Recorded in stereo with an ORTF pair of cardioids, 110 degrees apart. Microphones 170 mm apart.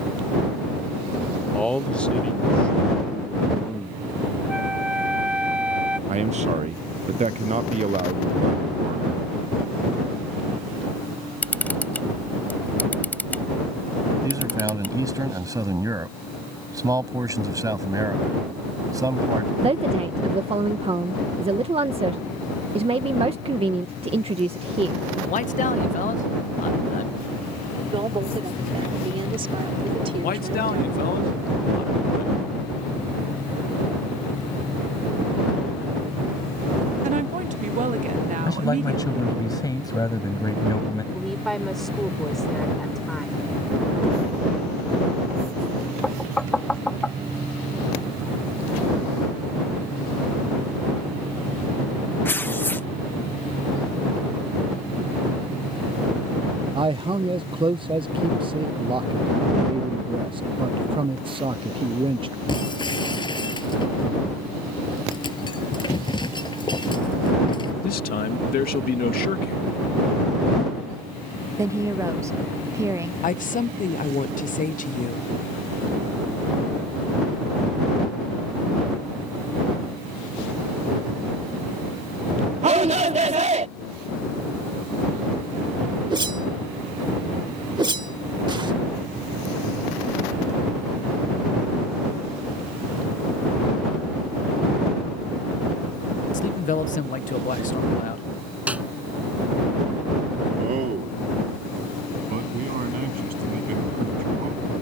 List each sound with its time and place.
1.5 s a man speaking: 5° left
4.5 s a flute: 5° right
6.1 s a man speaking: 45° right
11.4 s a camera shutter: 10° left
14.2 s a man speaking: 20° right
19.6 s a woman speaking: 35° right
25.2 s a man speaking: 50° left
27.9 s a woman speaking: 35° right
30.1 s a man speaking: 70° left
37.0 s a woman speaking: 50° right
38.5 s a man speaking: 20° left
41.1 s a woman speaking: straight ahead
46.0 s knocking: 5° left
52.2 s tearing paper: 10° left
56.8 s a man speaking: 30° right
62.5 s breaking glass: 30° left
67.8 s a man speaking: 70° left
71.6 s a woman speaking: 20° right
73.2 s a woman speaking: 55° left
82.6 s a shout: 45° right
86.1 s a whoosh: 30° right
96.3 s a man speaking: 55° left
98.7 s a snare drum: 10° right
100.6 s a man speaking: 60° right
102.3 s a man speaking: 60° right